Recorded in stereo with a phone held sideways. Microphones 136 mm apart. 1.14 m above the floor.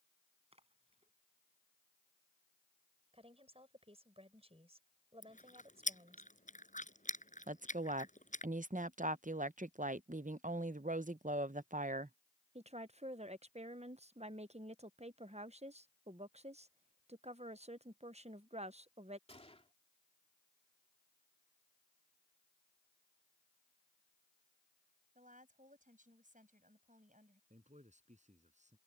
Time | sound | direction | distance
0.5 | a splash | 50° right (ahead or behind) | ?
3.1 | a woman speaking | 50° right (ahead or behind) | ?
5.2 | chewing | 75° left (ahead or behind) | ?
7.5 | a woman speaking | 80° right | ?
12.6 | a woman speaking | 55° right (ahead or behind) | ?
19.3 | a gunshot | 50° left (ahead or behind) | ?
25.1 | a woman speaking | 80° right | ?
27.5 | a man speaking | 65° right (ahead or behind) | ?